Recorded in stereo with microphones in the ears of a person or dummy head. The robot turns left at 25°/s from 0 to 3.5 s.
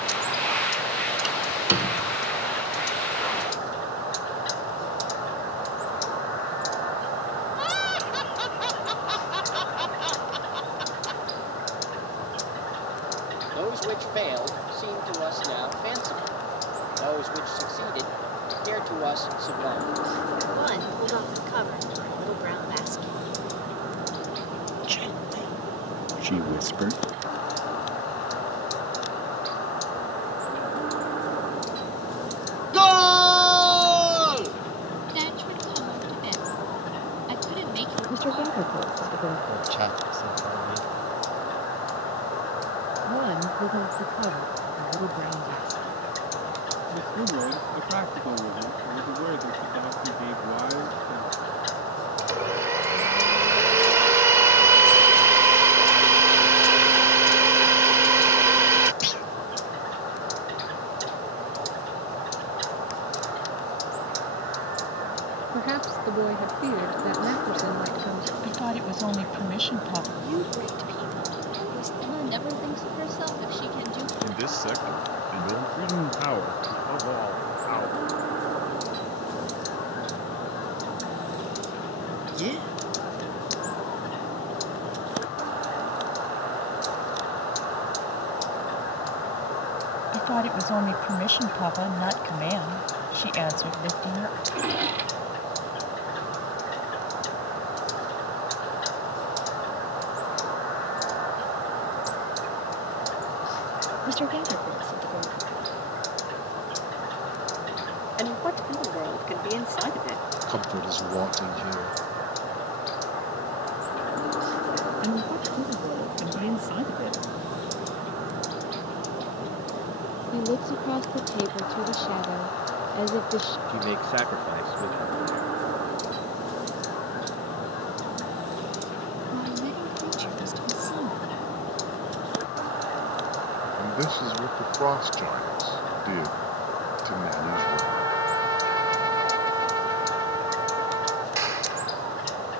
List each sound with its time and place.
1.2 s a door slam: 5° right (ahead or behind); by 2.2 s 30° right (ahead or behind)
7.6 s laughter: centre (ahead or behind)
13.6 s a man speaking: 30° right (ahead or behind)
20.5 s a woman speaking: 85° right
24.9 s a man speaking: 60° right (ahead or behind)
32.7 s a shout: 5° right (ahead or behind)
35.1 s a woman speaking: 35° right (ahead or behind)
38.1 s a woman speaking: 10° left (ahead or behind)
39.5 s a man speaking: 45° right (ahead or behind)
43.1 s a woman speaking: 50° right (ahead or behind)
46.9 s a man speaking: 85° right
52.2 s a blender: 20° right (ahead or behind)
59.0 s a clunk: 45° left (ahead or behind)
65.5 s a woman speaking: 60° right (ahead or behind)
68.4 s a woman speaking: 5° right (ahead or behind)
70.2 s a woman speaking: 55° right (ahead or behind)
72.0 s a woman speaking: 30° right (ahead or behind)
74.2 s a man speaking: 65° right (ahead or behind)
75.8 s a man speaking: 25° left (ahead or behind)
82.3 s a man speaking: 50° right (ahead or behind)
90.1 s a woman speaking: 10° left (ahead or behind)
94.4 s a drawer: 20° right (ahead or behind)
104.0 s a woman speaking: 50° right (ahead or behind)
108.2 s a woman speaking: 10° left (ahead or behind)
110.5 s a man speaking: 30° right (ahead or behind)
115.0 s a woman speaking: 40° right (ahead or behind)
120.3 s a woman speaking: 20° left (ahead or behind)
123.7 s a man speaking: 35° right (ahead or behind)
129.3 s a woman speaking: 75° right (ahead or behind)
133.8 s a man speaking: 25° right (ahead or behind)
137.5 s a trumpet: 20° right (ahead or behind)
141.3 s a clap: 20° right (ahead or behind)